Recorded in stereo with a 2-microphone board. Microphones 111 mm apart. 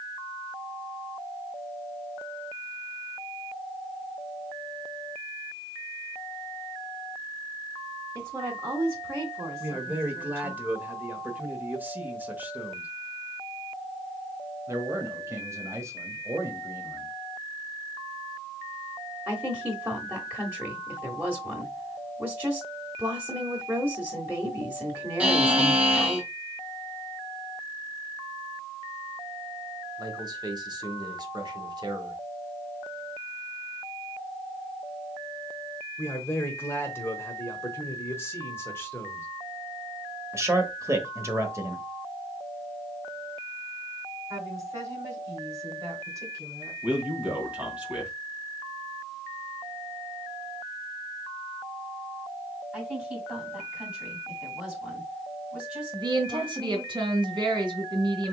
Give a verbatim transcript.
It's what I've always prayed for, We are very says glad Rachel. to have had the opportunity of seeing such stones. There were no kings in Iceland or in Greenland. I think he thought that country, if there was one, was just blossoming with roses and babies and canaries and... Michael's face assumed an expression of terror. We are very glad to have had the opportunity of seeing such stones. A sharp click interrupted him. Having set him at ease in that particular... Will you go, Tom Swift? I think he thought that country, if there was one, was just... The intensity of tones varies with the medium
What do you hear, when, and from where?
8.2 s a woman speaking: 25° right (ahead or behind), 1.1 m
9.6 s a man speaking: 15° right (ahead or behind), 0.9 m
14.7 s a man speaking: 25° right (ahead or behind), 1.3 m
19.3 s a woman speaking: 15° right (ahead or behind), 1.0 m
25.2 s a buzzer: 10° right (ahead or behind), 2 m
30.0 s a man speaking: 40° right (ahead or behind), 1.2 m
36.0 s a man speaking: 20° left (ahead or behind), 1.1 m
40.3 s a man speaking: 25° right (ahead or behind), 1.1 m
44.3 s a woman speaking: 30° right (ahead or behind), 2.5 m
46.8 s a man speaking: 10° right (ahead or behind), 2.0 m
52.7 s a woman speaking: 10° right (ahead or behind), 3 m
55.9 s a woman speaking: 45° right (ahead or behind), 1.4 m